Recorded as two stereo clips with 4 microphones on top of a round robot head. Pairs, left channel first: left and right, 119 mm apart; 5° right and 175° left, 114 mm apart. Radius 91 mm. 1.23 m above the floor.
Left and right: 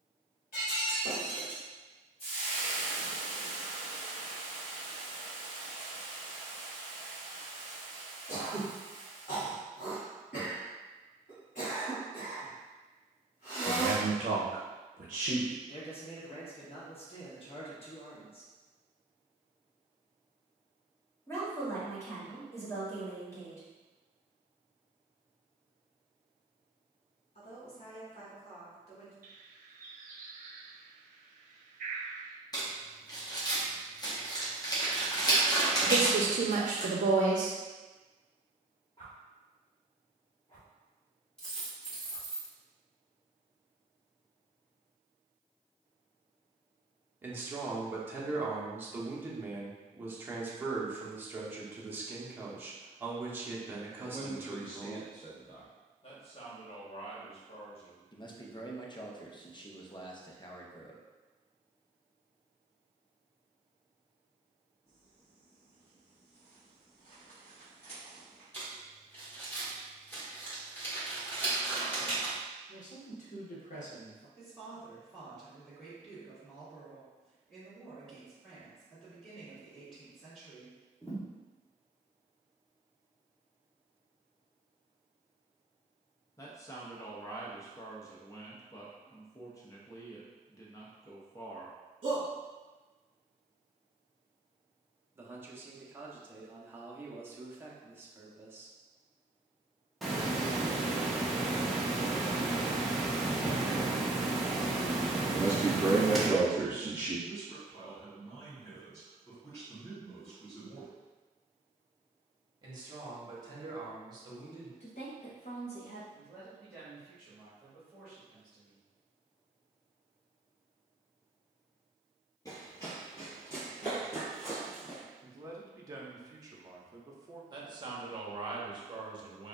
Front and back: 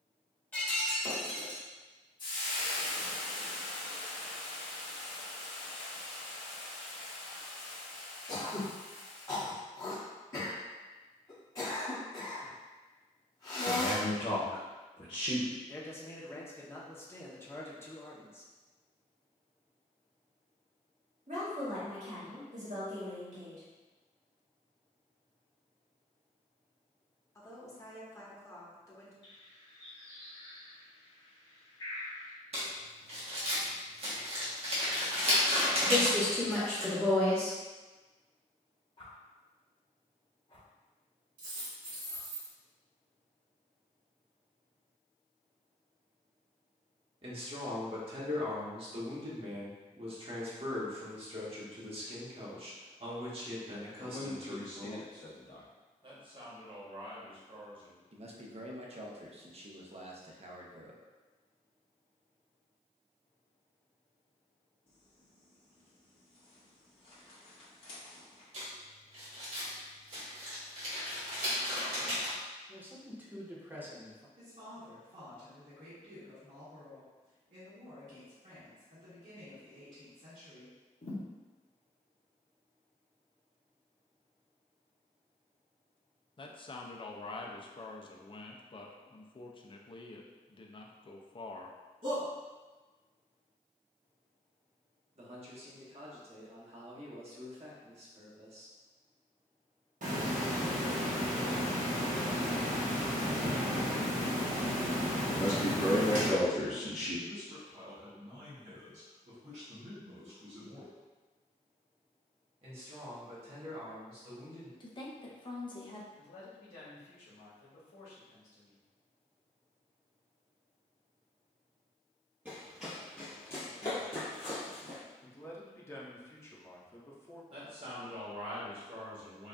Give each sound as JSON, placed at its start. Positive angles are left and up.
{"t": 0.5, "sound": "breaking glass", "azimuth_deg": 65, "distance_m": 1.6}
{"t": 2.2, "sound": "frying", "azimuth_deg": 45, "distance_m": 1.9}
{"t": 8.3, "sound": "throat clearing", "azimuth_deg": 45, "distance_m": 1.7}
{"t": 13.7, "sound": "a man speaking", "azimuth_deg": -60, "distance_m": 0.6}
{"t": 15.6, "sound": "a man speaking", "azimuth_deg": 60, "distance_m": 1.0}
{"t": 21.3, "sound": "a woman speaking", "azimuth_deg": 155, "distance_m": 1.8}
{"t": 27.4, "sound": "a woman speaking", "azimuth_deg": 55, "distance_m": 1.4}
{"t": 29.2, "sound": "a bird", "azimuth_deg": -70, "distance_m": 0.6}
{"t": 32.5, "sound": "crumpling", "azimuth_deg": 145, "distance_m": 1.1}
{"t": 35.9, "sound": "a woman speaking", "azimuth_deg": -100, "distance_m": 0.6}
{"t": 39.0, "sound": "a whoosh", "azimuth_deg": 25, "distance_m": 1.3}
{"t": 41.4, "sound": "a dropped coin", "azimuth_deg": 175, "distance_m": 1.7}
{"t": 47.2, "sound": "a man speaking", "azimuth_deg": -160, "distance_m": 1.0}
{"t": 54.0, "sound": "a man speaking", "azimuth_deg": 20, "distance_m": 1.9}
{"t": 56.0, "sound": "a man speaking", "azimuth_deg": 130, "distance_m": 1.3}
{"t": 58.1, "sound": "a man speaking", "azimuth_deg": 140, "distance_m": 0.7}
{"t": 64.9, "sound": "crumpling", "azimuth_deg": 35, "distance_m": 1.5}
{"t": 68.5, "sound": "crumpling", "azimuth_deg": 160, "distance_m": 1.6}
{"t": 72.7, "sound": "a man speaking", "azimuth_deg": 100, "distance_m": 1.1}
{"t": 74.4, "sound": "a woman speaking", "azimuth_deg": 175, "distance_m": 2.0}
{"t": 81.0, "sound": "a thud", "azimuth_deg": 10, "distance_m": 1.0}
{"t": 86.4, "sound": "a man speaking", "azimuth_deg": 30, "distance_m": 0.5}
{"t": 92.0, "sound": "a shout", "azimuth_deg": -140, "distance_m": 1.7}
{"t": 95.2, "sound": "a man speaking", "azimuth_deg": -160, "distance_m": 1.0}
{"t": 100.0, "sound": "a hiss", "azimuth_deg": 180, "distance_m": 0.9}
{"t": 105.3, "sound": "a man speaking", "azimuth_deg": -10, "distance_m": 1.4}
{"t": 107.2, "sound": "a man speaking", "azimuth_deg": 155, "distance_m": 1.8}
{"t": 112.6, "sound": "a man speaking", "azimuth_deg": -145, "distance_m": 1.5}
{"t": 114.8, "sound": "a woman speaking", "azimuth_deg": 40, "distance_m": 0.8}
{"t": 116.1, "sound": "a man speaking", "azimuth_deg": 0, "distance_m": 1.4}
{"t": 122.5, "sound": "running footsteps", "azimuth_deg": 115, "distance_m": 1.3}
{"t": 125.2, "sound": "a man speaking", "azimuth_deg": -55, "distance_m": 0.7}
{"t": 127.5, "sound": "a man speaking", "azimuth_deg": -140, "distance_m": 1.0}